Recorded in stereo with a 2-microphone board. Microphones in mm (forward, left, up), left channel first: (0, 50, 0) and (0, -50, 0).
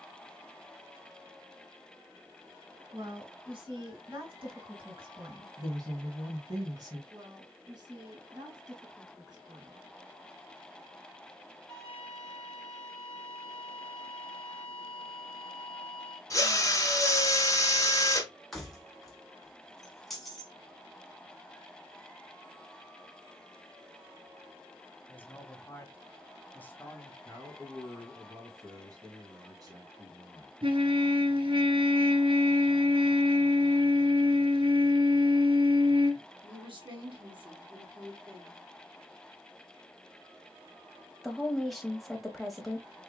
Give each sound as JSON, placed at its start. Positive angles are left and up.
{"t": 2.9, "sound": "a woman speaking", "side_deg": -55, "distance_m": 3.5}
{"t": 5.6, "sound": "a woman speaking", "side_deg": -40, "distance_m": 2.0}
{"t": 7.1, "sound": "a woman speaking", "side_deg": -45, "distance_m": 2.5}
{"t": 11.7, "sound": "a flute", "side_deg": 10, "distance_m": 1.6}
{"t": 16.3, "sound": "a drill", "side_deg": 35, "distance_m": 0.8}
{"t": 18.5, "sound": "keys jangling", "side_deg": 0, "distance_m": 1.2}
{"t": 25.1, "sound": "a man speaking", "side_deg": 15, "distance_m": 0.9}
{"t": 27.2, "sound": "a man speaking", "side_deg": -40, "distance_m": 1.8}
{"t": 30.6, "sound": "a trumpet", "side_deg": -60, "distance_m": 0.6}
{"t": 36.4, "sound": "a woman speaking", "side_deg": -55, "distance_m": 2.0}
{"t": 41.2, "sound": "a woman speaking", "side_deg": 0, "distance_m": 0.9}